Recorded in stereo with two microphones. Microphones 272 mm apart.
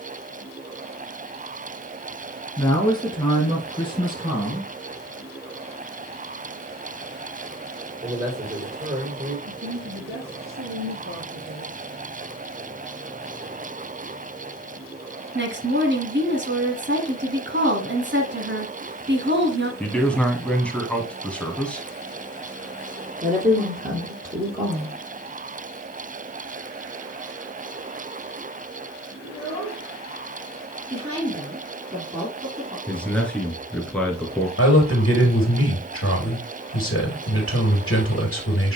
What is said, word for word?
Now is the time of Christmas come. And the message is returned. Next morning, Venus ordered Psyche to be called and said to her, Behold, young... He dares not venture out to the surface. Let everyone come to look on. Behind them, the bulk of the body. His nephew replied before. I let them get in with me, Charlie, he said, in a tone of gentle explanation.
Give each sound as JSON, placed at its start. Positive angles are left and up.
{"t": 2.6, "sound": "a man speaking", "side_deg": 10, "distance_m": 1.5}
{"t": 8.0, "sound": "a man speaking", "side_deg": -35, "distance_m": 5.0}
{"t": 9.5, "sound": "a woman speaking", "side_deg": -60, "distance_m": 4.0}
{"t": 15.3, "sound": "a woman speaking", "side_deg": -40, "distance_m": 1.7}
{"t": 19.8, "sound": "a man speaking", "side_deg": 5, "distance_m": 1.5}
{"t": 23.2, "sound": "a woman speaking", "side_deg": -30, "distance_m": 3.5}
{"t": 29.2, "sound": "a child speaking", "side_deg": -65, "distance_m": 3.5}
{"t": 30.9, "sound": "a woman speaking", "side_deg": -20, "distance_m": 4.5}
{"t": 32.9, "sound": "a man speaking", "side_deg": 5, "distance_m": 2.0}
{"t": 34.6, "sound": "a woman speaking", "side_deg": 50, "distance_m": 4.0}